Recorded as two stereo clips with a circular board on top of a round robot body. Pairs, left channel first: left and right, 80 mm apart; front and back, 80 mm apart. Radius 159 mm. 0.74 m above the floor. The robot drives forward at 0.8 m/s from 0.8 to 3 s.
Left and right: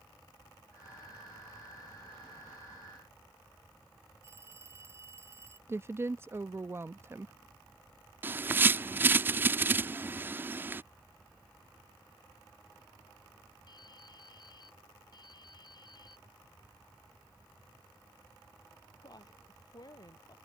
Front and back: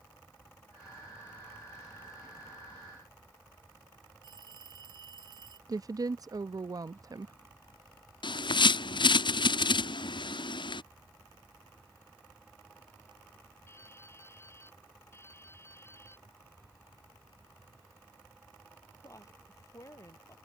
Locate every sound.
4.2 s a phone ringing: 150° right
5.7 s a woman speaking: 145° right
8.2 s a bird: 25° right
13.7 s dripping: 60° left
19.0 s a woman speaking: 50° left